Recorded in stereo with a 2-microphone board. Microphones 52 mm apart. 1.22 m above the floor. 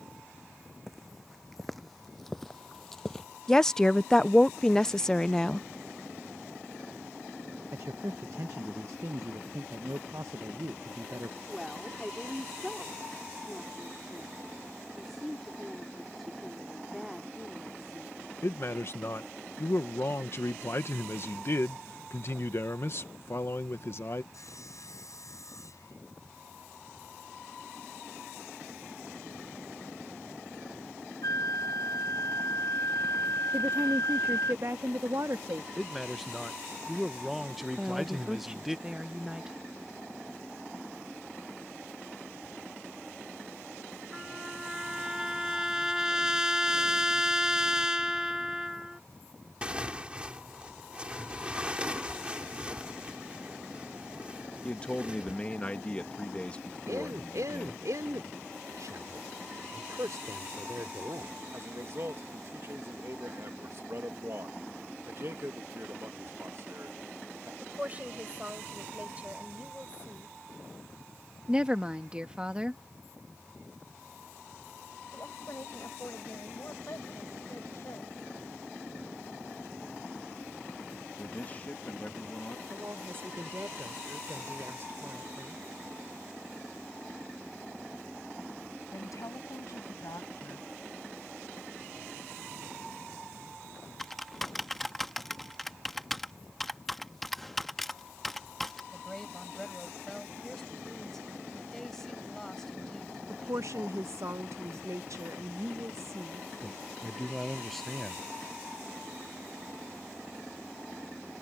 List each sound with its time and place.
0.9 s footsteps: centre (ahead or behind); by 3.3 s 10° left (ahead or behind)
3.5 s a woman speaking: 10° left (ahead or behind)
7.7 s a man speaking: 65° right (ahead or behind)
11.5 s a woman speaking: centre (ahead or behind)
18.4 s a man speaking: 50° left (ahead or behind)
24.3 s sawing: 75° left (ahead or behind)
31.2 s a flute: 75° left (ahead or behind)
33.5 s a woman speaking: 60° right (ahead or behind)
35.8 s a man speaking: centre (ahead or behind)
37.8 s a woman speaking: 15° right (ahead or behind)
44.1 s a trumpet: 10° right (ahead or behind)
49.6 s tearing paper: 20° right (ahead or behind)
54.6 s a man speaking: 25° left (ahead or behind)
56.9 s a man speaking: 85° right
61.5 s a man speaking: 55° right (ahead or behind)
67.6 s a woman speaking: 25° right (ahead or behind)
71.5 s a woman speaking: 20° right (ahead or behind)
75.1 s a woman speaking: 55° left (ahead or behind)
81.2 s a man speaking: 30° left (ahead or behind)
82.7 s a woman speaking: 45° right (ahead or behind)
88.9 s a woman speaking: 85° left
94.0 s typing on a keyboard: 5° left (ahead or behind)
98.9 s a woman speaking: 10° left (ahead or behind)
103.3 s a woman speaking: 60° right (ahead or behind)
106.6 s a man speaking: 5° left (ahead or behind)